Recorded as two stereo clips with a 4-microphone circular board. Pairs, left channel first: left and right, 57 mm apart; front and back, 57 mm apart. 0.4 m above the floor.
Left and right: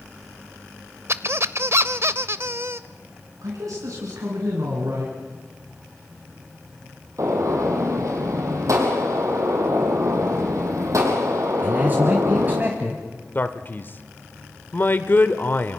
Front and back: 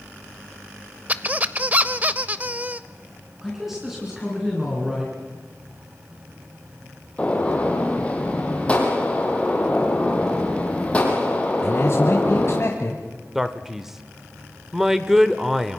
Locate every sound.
1.1 s a squeak: 120° right, 0.7 m
3.4 s a man speaking: 95° right, 4 m
7.2 s a gunshot: 65° right, 3.5 m
11.6 s a man speaking: 35° right, 2 m
13.3 s a man speaking: 100° left, 0.9 m